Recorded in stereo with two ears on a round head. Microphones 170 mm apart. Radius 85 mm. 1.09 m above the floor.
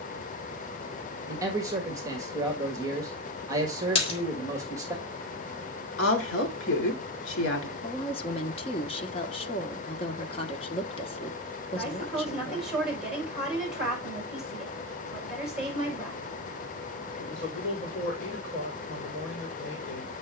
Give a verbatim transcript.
In every circumstance throughout those years, I have served you with the most respect. I'll help you, she added. A wise woman, too, she felt sure, although her cottage looked asleep. I suppose nothing short of getting caught in a trap will let me see it, so I'd better save my breath. It was a little before eight o'clock on the morning of May eighth.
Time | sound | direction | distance
1.3 | a man speaking | 20° right (ahead or behind) | 1.6 m
4.0 | a splash | 30° left (ahead or behind) | 1.6 m
6.0 | a woman speaking | 75° left (ahead or behind) | 2.5 m
7.8 | a woman speaking | 30° left (ahead or behind) | 1.0 m
11.7 | a woman speaking | 5° right (ahead or behind) | 5 m
17.2 | a man speaking | 70° left (ahead or behind) | 4.5 m